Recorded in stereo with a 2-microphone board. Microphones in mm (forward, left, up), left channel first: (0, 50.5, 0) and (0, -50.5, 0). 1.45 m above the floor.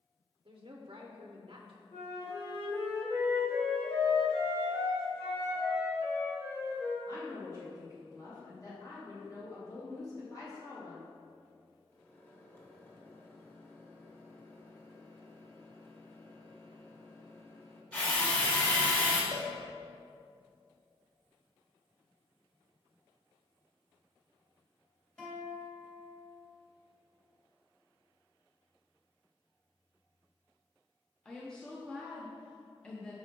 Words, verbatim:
There's no bridegroom in that. I know what you're thinking, Bluff, and that I wouldn't know a bull moose if I saw one. I am so glad. And then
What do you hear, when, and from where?
0.5 s a woman speaking: 55° right (ahead or behind), 0.7 m
1.9 s a flute: 70° left (ahead or behind), 2 m
7.1 s a woman speaking: 35° left (ahead or behind), 2.5 m
11.9 s a microwave: 20° left (ahead or behind), 1.3 m
17.9 s a drill: 15° left (ahead or behind), 1.3 m
19.3 s a cowbell: 50° left (ahead or behind), 1.2 m
25.2 s a guitar: 5° left (ahead or behind), 2 m
31.2 s a woman speaking: 10° left (ahead or behind), 0.9 m